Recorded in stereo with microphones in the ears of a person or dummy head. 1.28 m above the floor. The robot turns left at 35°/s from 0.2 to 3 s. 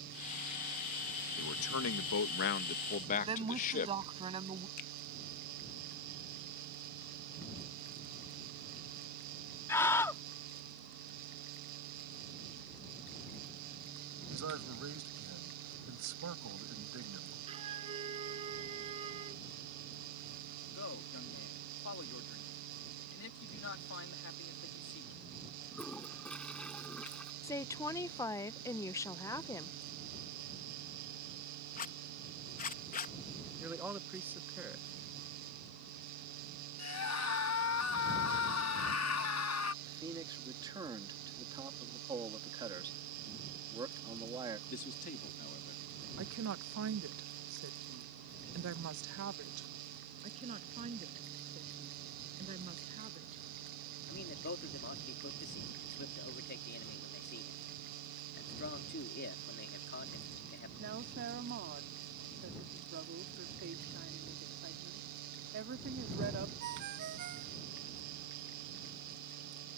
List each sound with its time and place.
1.4 s a man speaking: 95° left; by 4.0 s 40° left
3.3 s a woman speaking: 25° right (ahead or behind)
4.8 s a finger snap: 45° left (ahead or behind)
9.7 s a scream: 10° left (ahead or behind)
14.3 s a man speaking: 80° right
17.5 s a flute: 35° right (ahead or behind)
20.8 s a man speaking: 65° left (ahead or behind)
25.7 s a toilet flushing: 10° left (ahead or behind)
27.4 s a woman speaking: 10° left (ahead or behind)
31.8 s a zipper: 45° left (ahead or behind)
33.6 s a man speaking: 15° right (ahead or behind)
36.8 s a scream: 80° left
39.8 s a man speaking: 25° right (ahead or behind)
44.7 s a man speaking: 40° left (ahead or behind)
46.2 s a woman speaking: 80° right
50.2 s a woman speaking: 40° right (ahead or behind)
54.1 s a man speaking: 55° left (ahead or behind)
60.8 s a woman speaking: 45° right (ahead or behind)
66.6 s a ringtone: 40° right (ahead or behind)